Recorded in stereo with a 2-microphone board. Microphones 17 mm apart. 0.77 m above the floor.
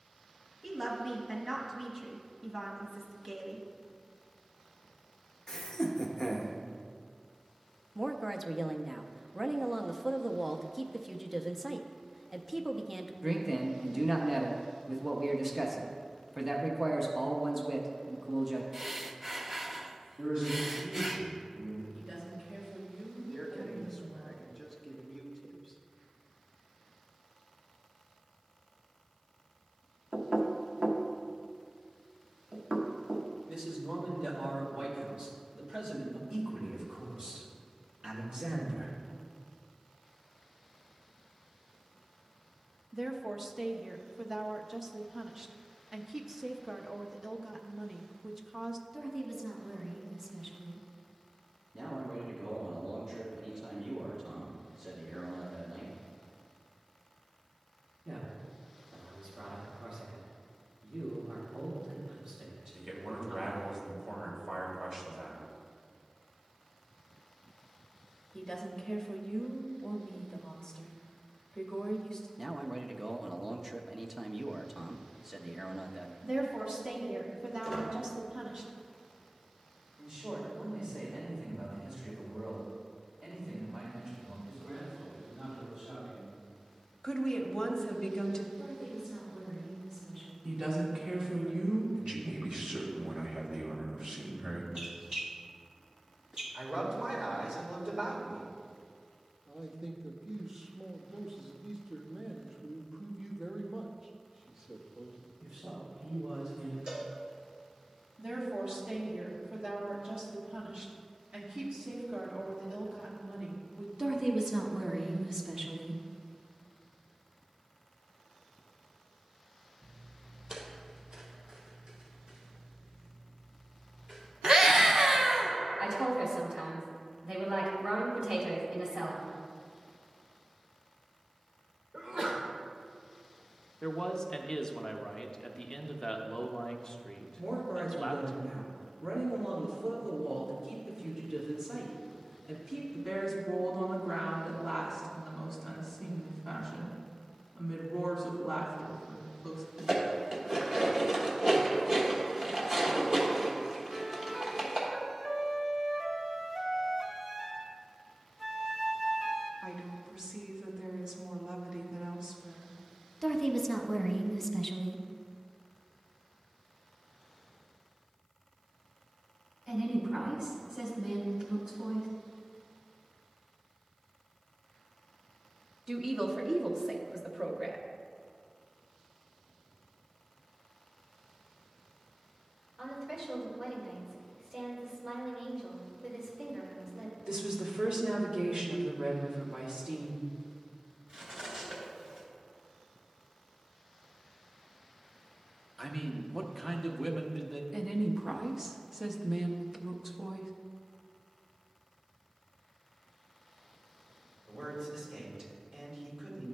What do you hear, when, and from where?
0.6 s a woman speaking: 15° right (ahead or behind), 1.2 m
5.5 s laughter: 25° left (ahead or behind), 0.8 m
8.0 s a woman speaking: 10° right (ahead or behind), 0.5 m
13.2 s a man speaking: 15° right (ahead or behind), 0.7 m
18.7 s breathing: 15° right (ahead or behind), 0.5 m
20.2 s a man speaking: 60° right (ahead or behind), 1.6 m
21.9 s a woman speaking: 70° right (ahead or behind), 3 m
23.3 s a man speaking: 5° right (ahead or behind), 1.5 m
30.1 s knocking: 50° right (ahead or behind), 0.6 m
33.5 s a man speaking: 75° right (ahead or behind), 2 m
36.3 s a man speaking: 65° right (ahead or behind), 1.8 m
42.9 s a woman speaking: 25° right (ahead or behind), 0.5 m
48.9 s a woman speaking: 20° right (ahead or behind), 1.4 m
51.7 s a man speaking: 30° right (ahead or behind), 1.6 m
58.0 s a man speaking: 50° right (ahead or behind), 1.5 m
62.7 s a man speaking: 30° right (ahead or behind), 2 m
68.3 s a woman speaking: 30° left (ahead or behind), 1.0 m
72.4 s a man speaking: 15° right (ahead or behind), 0.6 m
76.2 s a woman speaking: 60° right (ahead or behind), 1.0 m
77.6 s a squeak: 40° right (ahead or behind), 2 m
80.0 s a man speaking: 60° right (ahead or behind), 2.5 m
84.5 s a man speaking: 75° right (ahead or behind), 3 m
87.0 s a woman speaking: 30° left (ahead or behind), 0.9 m
88.6 s a woman speaking: 35° right (ahead or behind), 2.5 m
90.4 s a woman speaking: 55° right (ahead or behind), 2 m
92.0 s a man speaking: 70° right (ahead or behind), 1.8 m
94.8 s a squeak: 40° right (ahead or behind), 1.0 m
96.5 s a man speaking: 75° right (ahead or behind), 2.5 m
99.5 s a man speaking: 30° right (ahead or behind), 1.0 m
105.4 s a man speaking: 55° right (ahead or behind), 2 m
106.9 s a cowbell: 60° right (ahead or behind), 2 m
108.2 s a woman speaking: 60° right (ahead or behind), 1.8 m
114.0 s a woman speaking: 35° right (ahead or behind), 1.1 m
119.8 s footsteps: 30° right (ahead or behind), 1.2 m; by 124.3 s 80° right, 3.5 m
124.4 s a scream: 50° right (ahead or behind), 1.2 m
125.8 s a woman speaking: 50° right (ahead or behind), 2 m
131.9 s a sneeze: 65° right (ahead or behind), 2 m
133.8 s a man speaking: 35° left (ahead or behind), 0.6 m
137.4 s a woman speaking: 35° right (ahead or behind), 2 m
142.9 s a woman speaking: 15° right (ahead or behind), 2 m
149.8 s dishes clattering: 35° right (ahead or behind), 1.3 m
153.9 s a flute: 15° right (ahead or behind), 0.7 m
159.6 s a woman speaking: 55° right (ahead or behind), 1.2 m
163.2 s a woman speaking: 10° left (ahead or behind), 0.7 m
169.7 s a woman speaking: 50° right (ahead or behind), 2.5 m
175.9 s a woman speaking: 30° right (ahead or behind), 1.0 m
182.8 s a woman speaking: 45° right (ahead or behind), 3 m
187.3 s a woman speaking: 65° right (ahead or behind), 1.5 m
191.1 s cutlery clinking: 55° right (ahead or behind), 3 m
195.8 s a man speaking: centre (ahead or behind), 0.8 m
197.7 s a woman speaking: 25° right (ahead or behind), 0.7 m
204.5 s a man speaking: 45° right (ahead or behind), 2.5 m